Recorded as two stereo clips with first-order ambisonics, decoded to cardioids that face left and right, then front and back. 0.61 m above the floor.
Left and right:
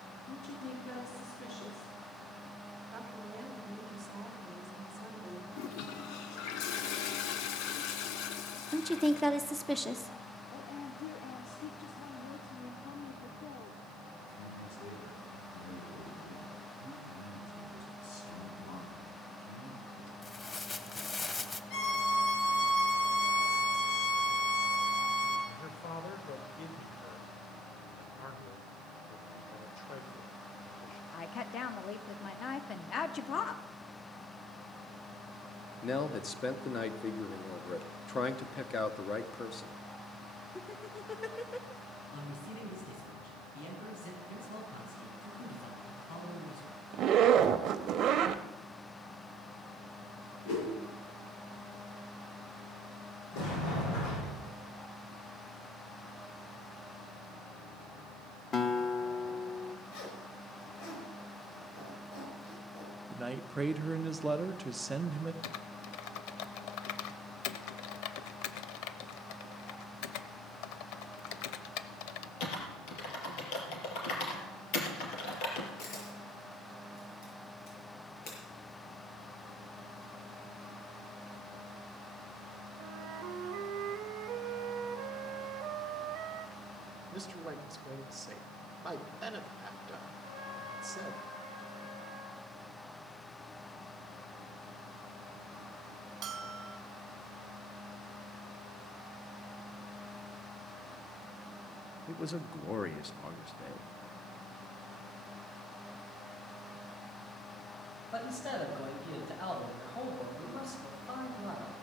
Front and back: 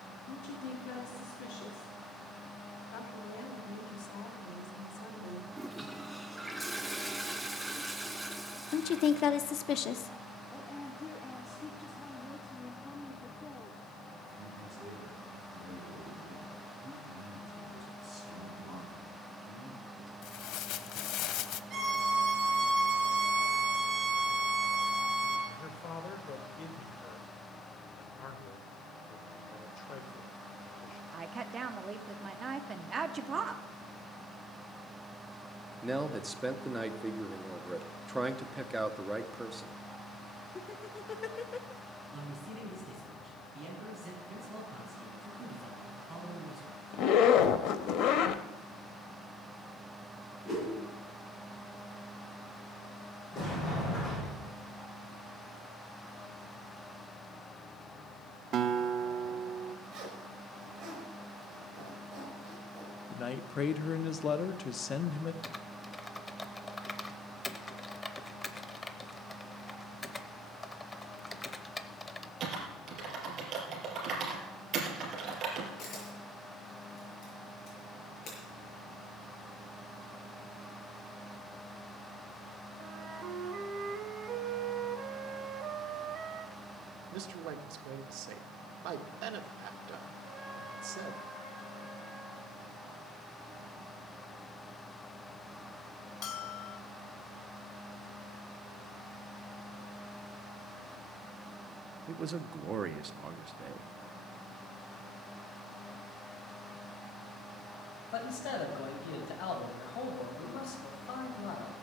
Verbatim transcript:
Don't you think that's suspicious? After Landon making small things on Sunday. Don't you think that is suspicious? Down the leaf with my knife, and out you pop. Nell had spent the night figuring over it, trying to pick out the right person. On receiving this dispatch, the Emperor sent Prince Volkonsky to Kuniva, following Knight prayed her in his letter to send him a... Mister White was going to say, my benefactor, it said. It was a glorious August day. But instead of going either to Albert or Holborn, we must go far out.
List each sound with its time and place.
0.3 s a woman speaking: 30° left, 5.5 m
2.9 s a woman speaking: 20° right, 2.5 m
5.5 s a toilet flushing: 95° left, 0.9 m
8.7 s a woman speaking: 5° left, 0.7 m
10.5 s a woman speaking: 75° left, 1.2 m
14.2 s a man speaking: 85° left, 5.5 m
20.2 s tearing paper: 20° left, 0.6 m
21.7 s a violin: 110° left, 5 m
25.5 s a man speaking: 50° left, 1.8 m
31.1 s a woman speaking: 125° left, 0.7 m
35.8 s a man speaking: 105° left, 0.7 m
40.5 s laughter: 30° left, 0.6 m
42.1 s a man speaking: 95° left, 6.5 m
46.9 s a zipper: 35° right, 0.8 m
50.5 s a whoosh: 85° left, 8.5 m
53.3 s a sliding door: 65° left, 9.5 m
58.5 s a guitar: 145° left, 1.0 m
59.9 s a zipper: 125° left, 5 m
63.1 s a man speaking: 15° right, 0.6 m
65.4 s typing on a keyboard: 80° left, 0.6 m
72.4 s typing on a keyboard: 120° left, 3 m
75.8 s a camera shutter: 55° left, 7 m
82.8 s a flute: 125° right, 0.9 m
87.1 s a man speaking: straight behind, 1.2 m
90.2 s a trumpet: 80° left, 4.5 m
96.2 s a bell: 35° right, 1.8 m
102.1 s a man speaking: 145° left, 0.6 m
108.1 s a man speaking: 25° left, 3.5 m